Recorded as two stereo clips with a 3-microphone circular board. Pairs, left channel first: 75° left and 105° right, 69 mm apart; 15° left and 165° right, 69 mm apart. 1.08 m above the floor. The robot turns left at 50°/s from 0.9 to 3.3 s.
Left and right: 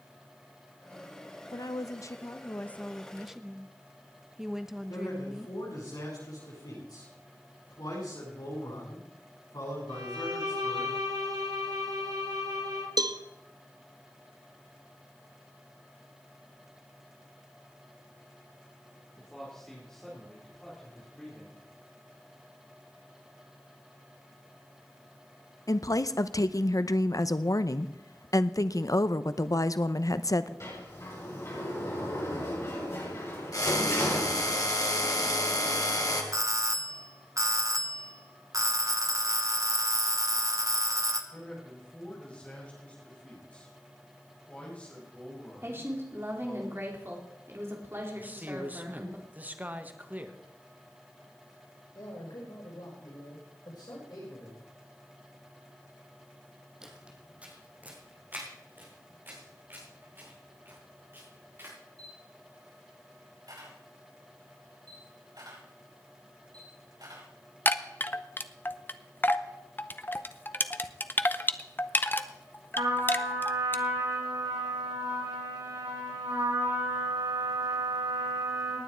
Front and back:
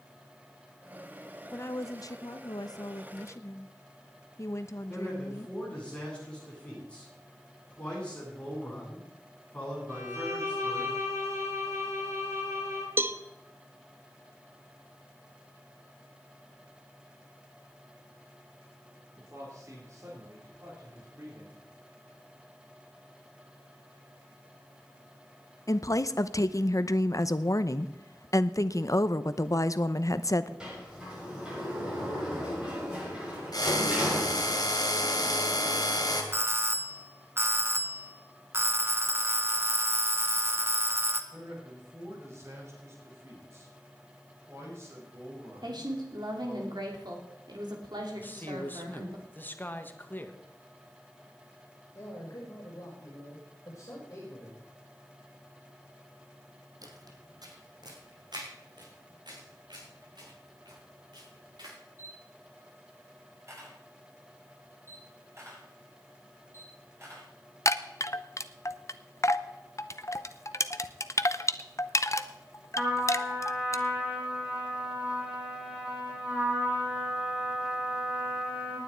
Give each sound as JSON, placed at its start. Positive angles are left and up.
{"t": 1.5, "sound": "a woman speaking", "azimuth_deg": 65, "distance_m": 0.8}
{"t": 4.9, "sound": "a man speaking", "azimuth_deg": 90, "distance_m": 9.5}
{"t": 9.9, "sound": "a violin", "azimuth_deg": -120, "distance_m": 2.5}
{"t": 13.0, "sound": "a cowbell", "azimuth_deg": -110, "distance_m": 0.7}
{"t": 19.2, "sound": "a man speaking", "azimuth_deg": 155, "distance_m": 4.0}
{"t": 25.7, "sound": "a woman speaking", "azimuth_deg": 50, "distance_m": 0.6}
{"t": 30.6, "sound": "a sliding door", "azimuth_deg": 115, "distance_m": 7.0}
{"t": 33.5, "sound": "a drill", "azimuth_deg": 45, "distance_m": 2.5}
{"t": 36.3, "sound": "a doorbell", "azimuth_deg": -120, "distance_m": 0.9}
{"t": 41.3, "sound": "a man speaking", "azimuth_deg": 145, "distance_m": 6.5}
{"t": 45.6, "sound": "a woman speaking", "azimuth_deg": -160, "distance_m": 3.0}
{"t": 48.2, "sound": "a man speaking", "azimuth_deg": -45, "distance_m": 1.3}
{"t": 52.0, "sound": "a man speaking", "azimuth_deg": 60, "distance_m": 4.5}
{"t": 56.8, "sound": "footsteps", "azimuth_deg": 175, "distance_m": 2.5}
{"t": 62.0, "sound": "a camera shutter", "azimuth_deg": -115, "distance_m": 6.5}
{"t": 67.7, "sound": "a chime", "azimuth_deg": 25, "distance_m": 0.6}
{"t": 72.8, "sound": "a trumpet", "azimuth_deg": -95, "distance_m": 4.5}